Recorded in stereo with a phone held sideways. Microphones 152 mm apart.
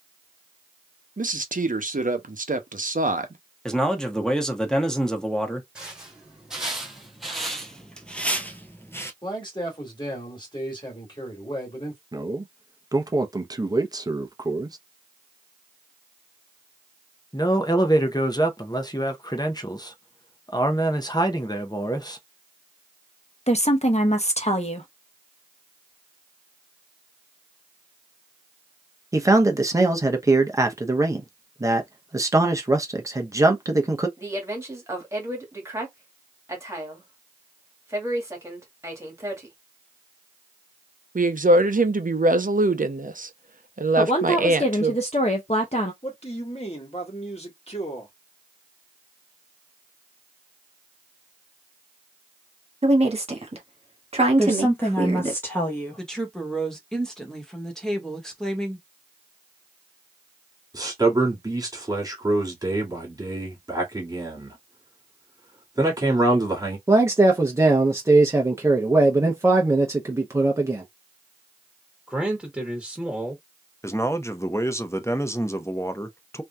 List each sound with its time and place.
1.2 s a man speaking: 60° right (ahead or behind), 0.7 m
3.6 s a man speaking: 5° left (ahead or behind), 0.9 m
5.8 s footsteps: 5° right (ahead or behind), 2.0 m; by 9.1 s 15° left (ahead or behind), 0.9 m
9.2 s a man speaking: 30° left (ahead or behind), 1.9 m
12.1 s a man speaking: 25° right (ahead or behind), 0.7 m
17.3 s a man speaking: 25° left (ahead or behind), 0.6 m
23.5 s a woman speaking: 45° left (ahead or behind), 0.8 m
29.1 s a man speaking: 20° right (ahead or behind), 0.8 m
34.2 s a woman speaking: 20° right (ahead or behind), 1.8 m
41.1 s a woman speaking: 60° right (ahead or behind), 0.6 m
44.0 s a woman speaking: 45° left (ahead or behind), 0.7 m
46.0 s a man speaking: 45° left (ahead or behind), 1.6 m
52.8 s a woman speaking: 40° right (ahead or behind), 1.3 m
54.4 s a woman speaking: 15° left (ahead or behind), 0.8 m
56.0 s a woman speaking: 5° left (ahead or behind), 1.1 m
60.7 s a man speaking: 25° right (ahead or behind), 1.8 m
66.9 s a man speaking: 20° right (ahead or behind), 0.7 m
72.1 s a man speaking: 5° right (ahead or behind), 1.1 m
73.8 s a man speaking: 20° left (ahead or behind), 0.6 m